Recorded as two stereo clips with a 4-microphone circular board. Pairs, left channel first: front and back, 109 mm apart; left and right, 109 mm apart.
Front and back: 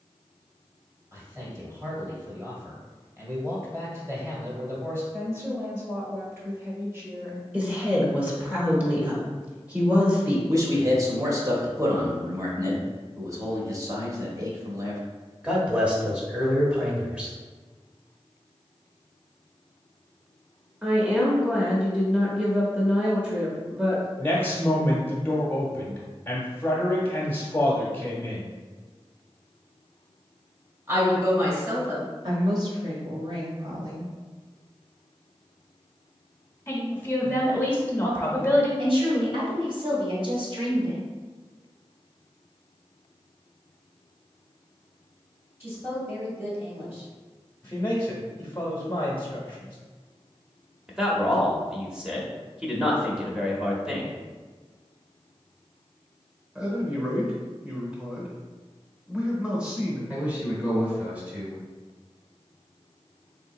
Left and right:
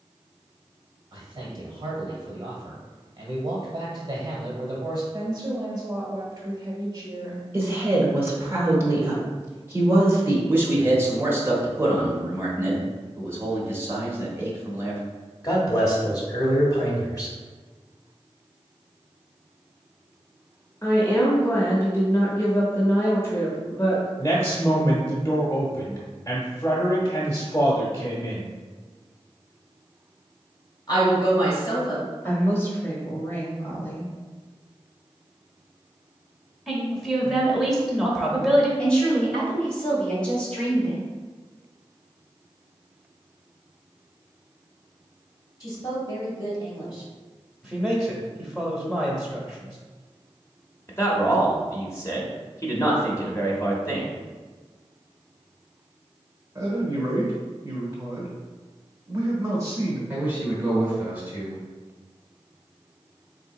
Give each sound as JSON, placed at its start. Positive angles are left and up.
{"t": 1.1, "sound": "a man speaking", "azimuth_deg": -125, "distance_m": 1.8}
{"t": 5.1, "sound": "a woman speaking", "azimuth_deg": -125, "distance_m": 1.3}
{"t": 7.5, "sound": "a woman speaking", "azimuth_deg": -125, "distance_m": 1.1}
{"t": 10.5, "sound": "a man speaking", "azimuth_deg": -145, "distance_m": 1.1}
{"t": 15.4, "sound": "a man speaking", "azimuth_deg": 110, "distance_m": 1.3}
{"t": 20.8, "sound": "a woman speaking", "azimuth_deg": 115, "distance_m": 0.8}
{"t": 24.2, "sound": "a man speaking", "azimuth_deg": 60, "distance_m": 0.9}
{"t": 30.9, "sound": "a woman speaking", "azimuth_deg": 125, "distance_m": 1.9}
{"t": 32.2, "sound": "a woman speaking", "azimuth_deg": 155, "distance_m": 1.2}
{"t": 36.7, "sound": "a woman speaking", "azimuth_deg": 0, "distance_m": 0.8}
{"t": 38.8, "sound": "a woman speaking", "azimuth_deg": 170, "distance_m": 2.0}
{"t": 45.6, "sound": "a woman speaking", "azimuth_deg": 125, "distance_m": 1.8}
{"t": 47.6, "sound": "a man speaking", "azimuth_deg": -5, "distance_m": 0.8}
{"t": 50.9, "sound": "a man speaking", "azimuth_deg": 105, "distance_m": 0.9}
{"t": 56.5, "sound": "a man speaking", "azimuth_deg": -105, "distance_m": 1.1}
{"t": 60.1, "sound": "a man speaking", "azimuth_deg": -130, "distance_m": 1.5}